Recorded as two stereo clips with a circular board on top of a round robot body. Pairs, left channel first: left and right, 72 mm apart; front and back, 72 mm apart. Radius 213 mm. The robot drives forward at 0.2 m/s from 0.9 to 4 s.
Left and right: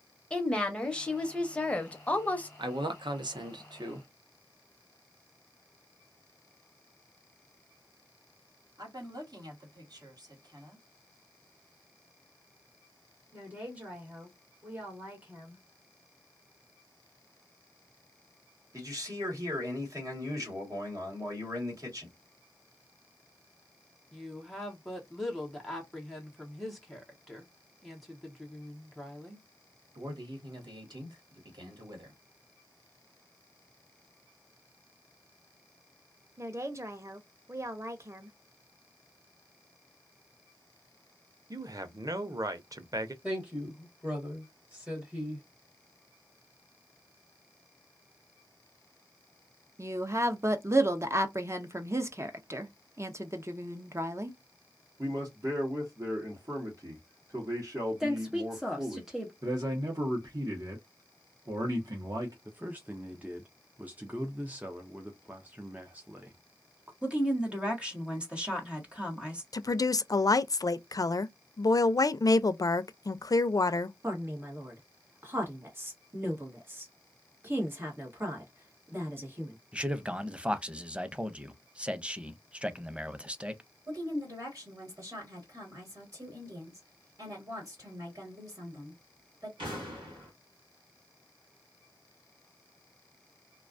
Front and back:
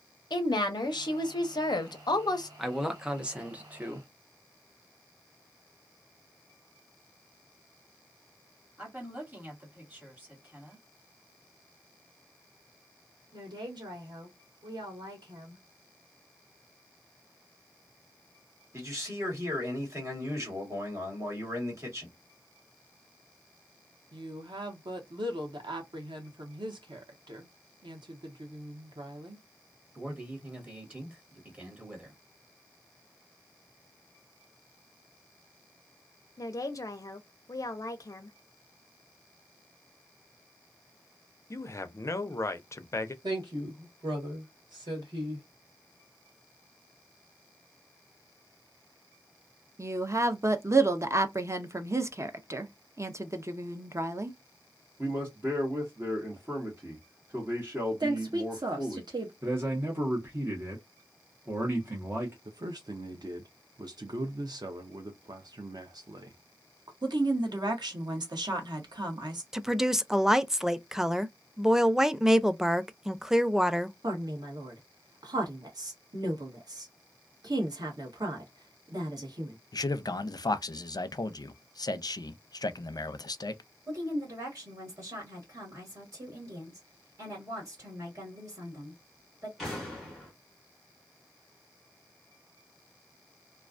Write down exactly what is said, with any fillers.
In manner she was reserved, almost... I will not condescend to... I've been looking at the picture, said Kenneth. No danger, I hope. We all like him. Did you see or hear anything unusual going on while you were in the kitchen? You have but little to apprehend from his character, answered the dragoon dryly. Toward the evening of the eighteenth, he began to wither. No danger, I hope. We all like him. You have no right to beg it. Thank you, brother, said he. You have but little to apprehend from his character, answered the dragoon dryly. We must bear with their infirmity, till they shall then be sweet more sauce fully. To table. But as I never repeated it, or anything like it, the first thing they did was to go to the cellar where the plaster mass lay. Looking in the direction whence the shot had come, I... To produce a light slate color, boil white maple bark in clear water. Pardon me, my lord. Haughtiness, nobleness. Kings have no pride. That is a human. You should have gone to the foxes, as I told you, said she, striking the mare with a stick. Looking in the direction whence the shot had come, I saw two Indians, and at once turned my gun loose on them. But...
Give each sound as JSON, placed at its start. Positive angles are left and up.
{"t": 0.3, "sound": "a woman speaking", "azimuth_deg": 15, "distance_m": 0.9}
{"t": 2.6, "sound": "a man speaking", "azimuth_deg": -90, "distance_m": 0.7}
{"t": 8.8, "sound": "a woman speaking", "azimuth_deg": -115, "distance_m": 1.5}
{"t": 13.3, "sound": "a woman speaking", "azimuth_deg": -160, "distance_m": 1.4}
{"t": 18.7, "sound": "a man speaking", "azimuth_deg": -130, "distance_m": 1.6}
{"t": 24.1, "sound": "a woman speaking", "azimuth_deg": 180, "distance_m": 0.8}
{"t": 29.9, "sound": "a man speaking", "azimuth_deg": -110, "distance_m": 1.3}
{"t": 36.4, "sound": "a woman speaking", "azimuth_deg": -40, "distance_m": 0.5}
{"t": 41.5, "sound": "a man speaking", "azimuth_deg": -50, "distance_m": 0.5}
{"t": 43.2, "sound": "a woman speaking", "azimuth_deg": -170, "distance_m": 1.5}
{"t": 49.8, "sound": "a woman speaking", "azimuth_deg": -135, "distance_m": 0.7}
{"t": 55.0, "sound": "a man speaking", "azimuth_deg": -125, "distance_m": 1.2}
{"t": 58.0, "sound": "a woman speaking", "azimuth_deg": -175, "distance_m": 0.8}
{"t": 59.4, "sound": "a man speaking", "azimuth_deg": -125, "distance_m": 0.9}
{"t": 62.5, "sound": "a man speaking", "azimuth_deg": -160, "distance_m": 0.6}
{"t": 67.0, "sound": "a woman speaking", "azimuth_deg": -165, "distance_m": 1.1}
{"t": 69.5, "sound": "a woman speaking", "azimuth_deg": 95, "distance_m": 0.5}
{"t": 74.0, "sound": "a woman speaking", "azimuth_deg": -150, "distance_m": 1.1}
{"t": 79.7, "sound": "a man speaking", "azimuth_deg": -15, "distance_m": 0.6}
{"t": 83.9, "sound": "a woman speaking", "azimuth_deg": -130, "distance_m": 1.5}
{"t": 89.6, "sound": "an explosion", "azimuth_deg": -90, "distance_m": 0.7}